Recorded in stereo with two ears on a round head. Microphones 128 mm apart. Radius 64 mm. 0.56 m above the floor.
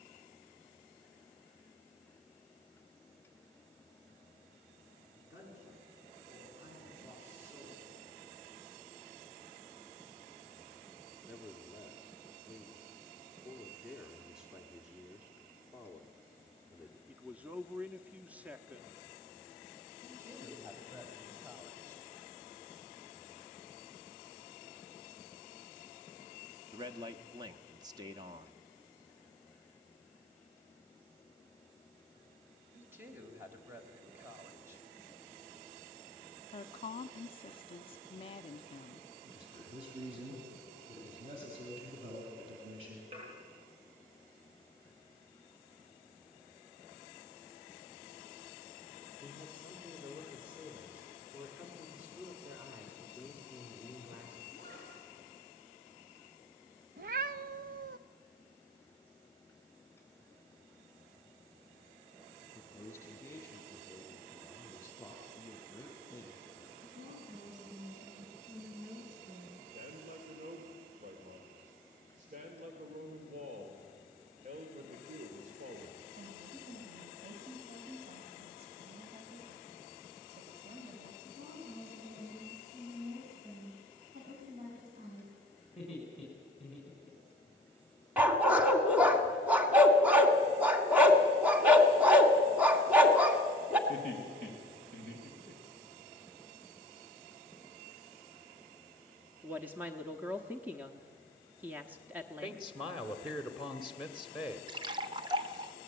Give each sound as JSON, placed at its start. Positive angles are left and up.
{"t": 5.2, "sound": "a man speaking", "side_deg": -20, "distance_m": 8.5}
{"t": 11.3, "sound": "a man speaking", "side_deg": -5, "distance_m": 1.5}
{"t": 17.1, "sound": "a man speaking", "side_deg": -10, "distance_m": 0.6}
{"t": 20.0, "sound": "a woman speaking", "side_deg": -20, "distance_m": 3.5}
{"t": 26.7, "sound": "a man speaking", "side_deg": -30, "distance_m": 1.0}
{"t": 32.7, "sound": "a woman speaking", "side_deg": -15, "distance_m": 3.0}
{"t": 36.5, "sound": "a woman speaking", "side_deg": 40, "distance_m": 0.9}
{"t": 39.2, "sound": "a man speaking", "side_deg": -40, "distance_m": 3.5}
{"t": 43.1, "sound": "dishes clattering", "side_deg": -45, "distance_m": 8.0}
{"t": 49.2, "sound": "a man speaking", "side_deg": -10, "distance_m": 2.5}
{"t": 54.5, "sound": "a woman speaking", "side_deg": -60, "distance_m": 5.0}
{"t": 57.0, "sound": "a cat meowing", "side_deg": -65, "distance_m": 0.6}
{"t": 62.4, "sound": "a man speaking", "side_deg": 15, "distance_m": 8.0}
{"t": 66.8, "sound": "a woman speaking", "side_deg": -60, "distance_m": 6.0}
{"t": 69.7, "sound": "a man speaking", "side_deg": -55, "distance_m": 2.5}
{"t": 76.2, "sound": "a woman speaking", "side_deg": -45, "distance_m": 3.0}
{"t": 81.2, "sound": "a woman speaking", "side_deg": -55, "distance_m": 5.0}
{"t": 85.7, "sound": "laughter", "side_deg": 0, "distance_m": 4.5}
{"t": 88.2, "sound": "a dog barking", "side_deg": -10, "distance_m": 2.0}
{"t": 93.9, "sound": "laughter", "side_deg": -60, "distance_m": 4.5}
{"t": 99.4, "sound": "a woman speaking", "side_deg": -15, "distance_m": 1.0}
{"t": 102.4, "sound": "a man speaking", "side_deg": -5, "distance_m": 1.4}
{"t": 104.7, "sound": "a splash", "side_deg": -35, "distance_m": 0.9}